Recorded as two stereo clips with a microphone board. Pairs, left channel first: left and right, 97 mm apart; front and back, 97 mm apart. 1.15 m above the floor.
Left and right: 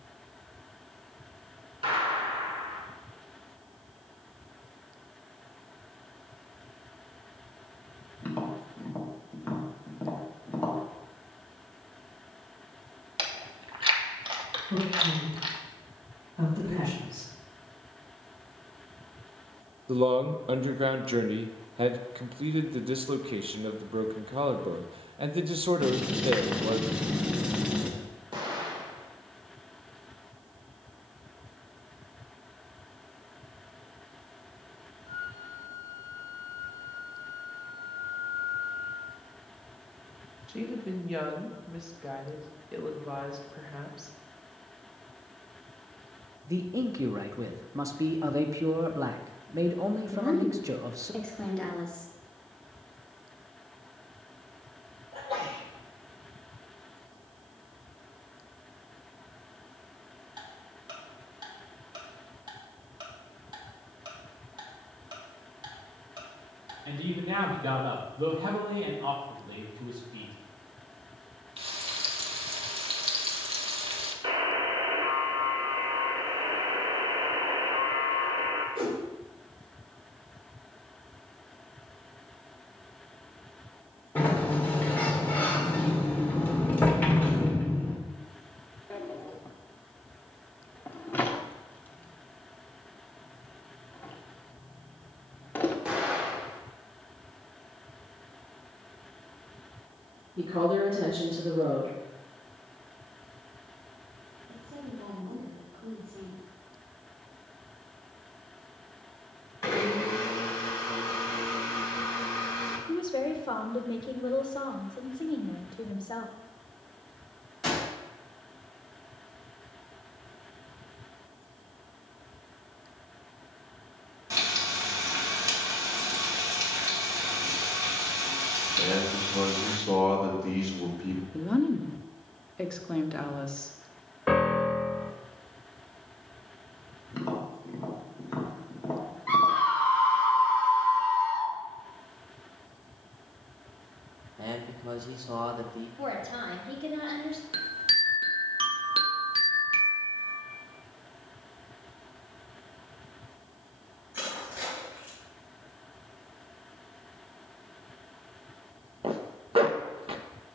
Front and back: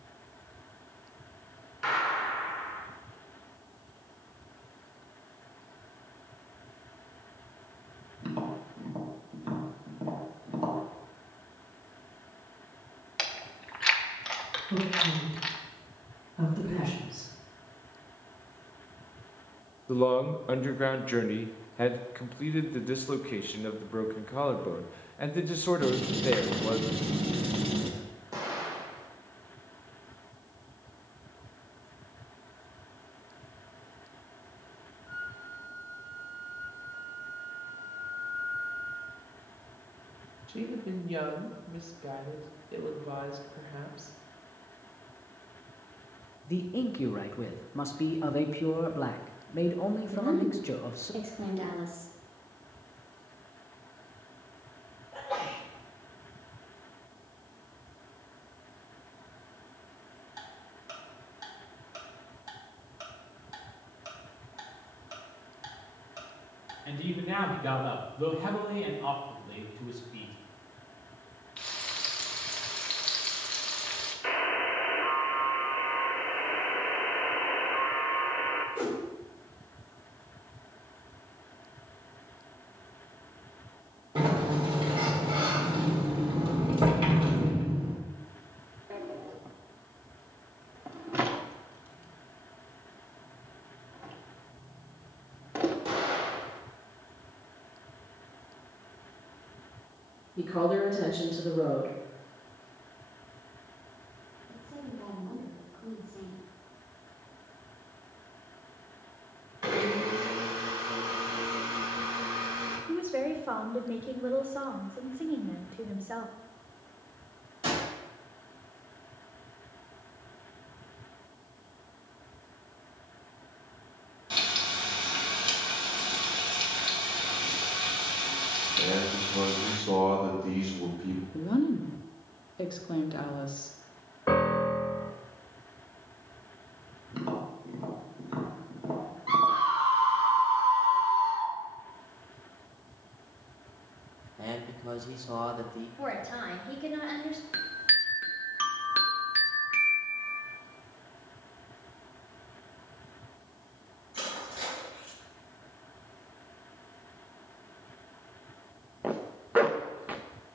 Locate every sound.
1.8 s a gunshot: 90° right, 1.6 m
8.2 s tapping: 160° left, 1.3 m
13.2 s chewing: 80° right, 0.9 m
14.7 s a man speaking: 140° right, 4 m
19.9 s a man speaking: 70° right, 0.5 m
25.8 s writing: 170° right, 0.8 m
28.3 s an explosion: 130° right, 1.3 m
35.1 s a flute: 130° right, 3 m
40.5 s a woman speaking: 175° right, 1.2 m
46.5 s a man speaking: 50° right, 0.6 m
50.1 s a woman speaking: 170° left, 1.4 m
55.1 s a sneeze: 95° right, 4 m
60.4 s ticking: 130° right, 1.6 m
66.8 s a man speaking: 125° right, 1.8 m
71.6 s frying: 80° right, 0.9 m
74.2 s a buzzer: 90° right, 1.4 m
78.8 s a whoosh: 105° right, 2.5 m
84.2 s a sliding door: 160° left, 1.3 m
88.9 s a drawer: 140° left, 0.7 m
95.8 s an explosion: 170° right, 1.7 m
100.4 s a woman speaking: 85° right, 2.5 m
104.5 s a woman speaking: 115° right, 3 m
109.6 s a blender: 145° left, 1.8 m
112.9 s a woman speaking: 110° left, 1.0 m
117.6 s a gunshot: straight behind, 4 m
124.3 s frying: 145° right, 1.3 m
128.8 s a man speaking: straight behind, 1.7 m
131.3 s a woman speaking: 10° left, 0.8 m
134.3 s a piano: 10° left, 0.7 m
137.1 s tapping: 145° left, 1.4 m
139.3 s a scream: 160° left, 2 m
144.4 s a man speaking: 130° right, 1.0 m
146.0 s a woman speaking: 105° right, 2 m
147.5 s a chime: 110° right, 0.8 m
154.1 s crushing: 160° right, 4 m
159.0 s a zipper: 110° right, 0.6 m